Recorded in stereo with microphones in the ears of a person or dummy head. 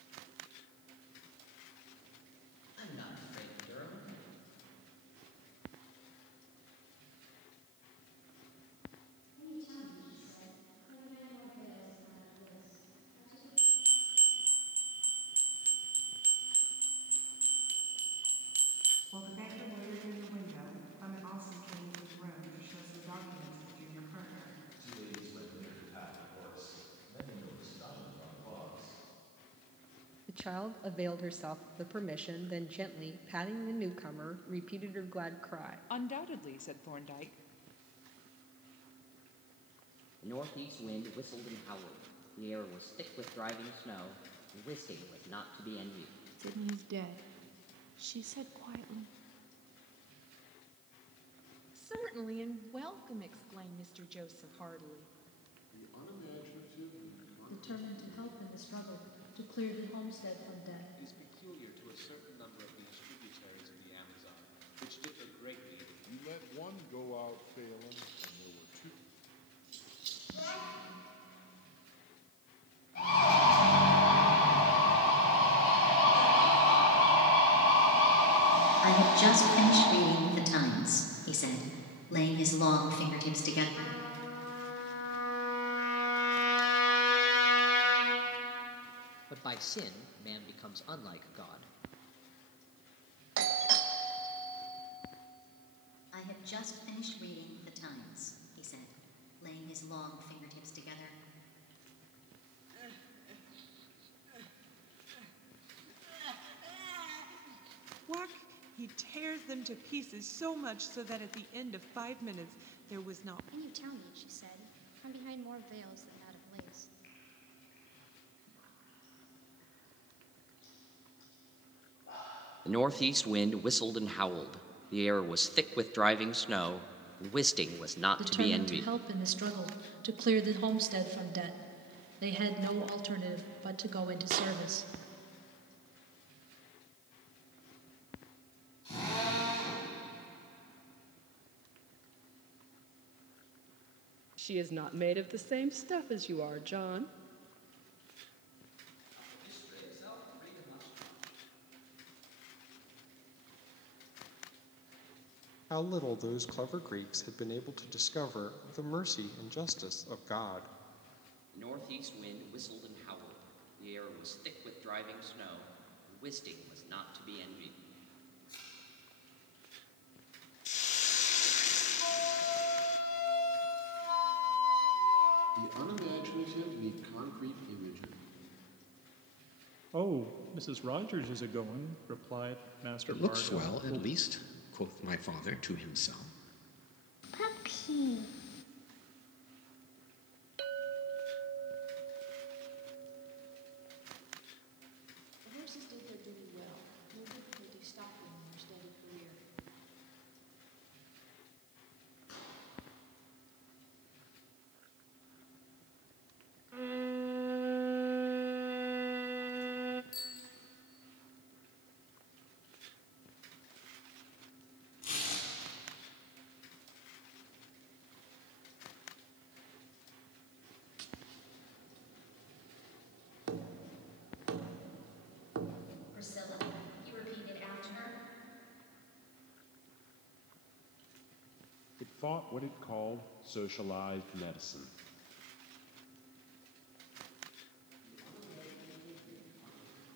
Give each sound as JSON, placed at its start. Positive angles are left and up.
{"t": 2.8, "sound": "a man speaking", "side_deg": 60, "distance_m": 5.0}
{"t": 9.4, "sound": "a woman speaking", "side_deg": 85, "distance_m": 10.0}
{"t": 13.6, "sound": "a bell", "side_deg": -10, "distance_m": 0.9}
{"t": 19.1, "sound": "a woman speaking", "side_deg": -15, "distance_m": 9.0}
{"t": 24.7, "sound": "a man speaking", "side_deg": 15, "distance_m": 6.0}
{"t": 30.3, "sound": "a woman speaking", "side_deg": -10, "distance_m": 0.9}
{"t": 35.9, "sound": "a woman speaking", "side_deg": 35, "distance_m": 0.6}
{"t": 40.2, "sound": "a man speaking", "side_deg": 15, "distance_m": 1.1}
{"t": 46.4, "sound": "a woman speaking", "side_deg": -65, "distance_m": 0.8}
{"t": 51.8, "sound": "a woman speaking", "side_deg": 0, "distance_m": 1.2}
{"t": 55.7, "sound": "a man speaking", "side_deg": 70, "distance_m": 3.0}
{"t": 57.5, "sound": "a woman speaking", "side_deg": 70, "distance_m": 1.6}
{"t": 61.0, "sound": "a man speaking", "side_deg": 30, "distance_m": 2.5}
{"t": 66.1, "sound": "a man speaking", "side_deg": 35, "distance_m": 0.8}
{"t": 67.9, "sound": "keys jangling", "side_deg": -35, "distance_m": 7.5}
{"t": 70.3, "sound": "a child speaking", "side_deg": 60, "distance_m": 3.5}
{"t": 73.0, "sound": "a siren", "side_deg": 55, "distance_m": 9.0}
{"t": 78.8, "sound": "a woman speaking", "side_deg": 50, "distance_m": 2.5}
{"t": 83.8, "sound": "a trumpet", "side_deg": 70, "distance_m": 3.5}
{"t": 89.3, "sound": "a man speaking", "side_deg": 25, "distance_m": 1.2}
{"t": 93.4, "sound": "a doorbell", "side_deg": -65, "distance_m": 1.6}
{"t": 96.1, "sound": "a woman speaking", "side_deg": 50, "distance_m": 1.9}
{"t": 102.7, "sound": "crying", "side_deg": -25, "distance_m": 1.5}
{"t": 108.1, "sound": "a woman speaking", "side_deg": -10, "distance_m": 0.6}
{"t": 113.5, "sound": "a woman speaking", "side_deg": -65, "distance_m": 1.3}
{"t": 117.0, "sound": "a gasp", "side_deg": 60, "distance_m": 8.0}
{"t": 122.7, "sound": "a man speaking", "side_deg": 5, "distance_m": 0.6}
{"t": 128.2, "sound": "a woman speaking", "side_deg": -40, "distance_m": 1.8}
{"t": 134.3, "sound": "an explosion", "side_deg": -40, "distance_m": 1.0}
{"t": 138.8, "sound": "a drill", "side_deg": 20, "distance_m": 6.0}
{"t": 144.4, "sound": "a woman speaking", "side_deg": -40, "distance_m": 0.6}
{"t": 149.1, "sound": "a man speaking", "side_deg": 85, "distance_m": 6.0}
{"t": 155.7, "sound": "a man speaking", "side_deg": 20, "distance_m": 0.7}
{"t": 161.5, "sound": "a man speaking", "side_deg": -45, "distance_m": 2.0}
{"t": 168.5, "sound": "a thud", "side_deg": 15, "distance_m": 7.0}
{"t": 170.7, "sound": "a hiss", "side_deg": 40, "distance_m": 0.8}
{"t": 172.0, "sound": "a flute", "side_deg": 55, "distance_m": 2.5}
{"t": 175.5, "sound": "a man speaking", "side_deg": -75, "distance_m": 3.0}
{"t": 179.9, "sound": "a man speaking", "side_deg": -15, "distance_m": 0.7}
{"t": 183.1, "sound": "a man speaking", "side_deg": 50, "distance_m": 1.0}
{"t": 187.2, "sound": "a child speaking", "side_deg": 65, "distance_m": 0.6}
{"t": 190.6, "sound": "a clink", "side_deg": -55, "distance_m": 0.6}
{"t": 195.4, "sound": "a woman speaking", "side_deg": -50, "distance_m": 2.5}
{"t": 202.3, "sound": "an explosion", "side_deg": 75, "distance_m": 6.5}
{"t": 206.7, "sound": "a violin", "side_deg": -15, "distance_m": 0.6}
{"t": 210.1, "sound": "a bicycle bell", "side_deg": 30, "distance_m": 2.5}
{"t": 215.0, "sound": "tearing paper", "side_deg": 40, "distance_m": 2.5}
{"t": 221.0, "sound": "tapping", "side_deg": -65, "distance_m": 1.4}
{"t": 226.1, "sound": "a woman speaking", "side_deg": 60, "distance_m": 7.5}
{"t": 232.0, "sound": "a man speaking", "side_deg": 35, "distance_m": 0.5}
{"t": 238.0, "sound": "a man speaking", "side_deg": 10, "distance_m": 8.5}